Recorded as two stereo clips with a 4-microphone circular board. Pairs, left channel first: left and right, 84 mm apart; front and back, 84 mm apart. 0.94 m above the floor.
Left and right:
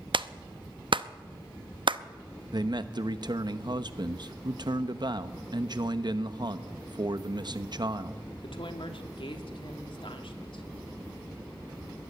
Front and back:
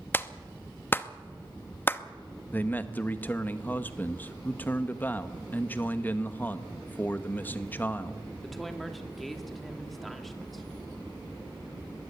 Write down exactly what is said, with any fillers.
They met the returning husbands, who turned about and joined in the hunt for the missing child. The toy merchant gazed at him in astonishment.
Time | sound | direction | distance
0.1 | a clap | 65° right | 0.6 m
2.5 | a man speaking | 65° right | 1.1 m
8.4 | a woman speaking | 90° left | 2.5 m